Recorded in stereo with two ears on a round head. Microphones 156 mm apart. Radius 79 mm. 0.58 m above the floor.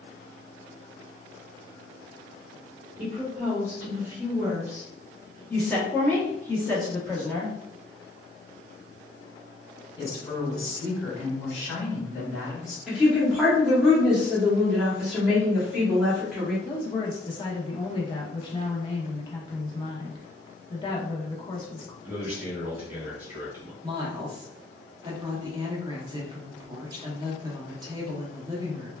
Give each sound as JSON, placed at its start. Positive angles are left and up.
{"t": 3.0, "sound": "a woman speaking", "side_deg": -15, "distance_m": 0.9}
{"t": 5.5, "sound": "a woman speaking", "side_deg": 10, "distance_m": 0.8}
{"t": 10.0, "sound": "a woman speaking", "side_deg": 20, "distance_m": 1.5}
{"t": 12.9, "sound": "a woman speaking", "side_deg": -5, "distance_m": 0.9}
{"t": 16.6, "sound": "a woman speaking", "side_deg": 30, "distance_m": 0.7}
{"t": 22.1, "sound": "a man speaking", "side_deg": -15, "distance_m": 1.0}
{"t": 23.8, "sound": "a woman speaking", "side_deg": -25, "distance_m": 0.7}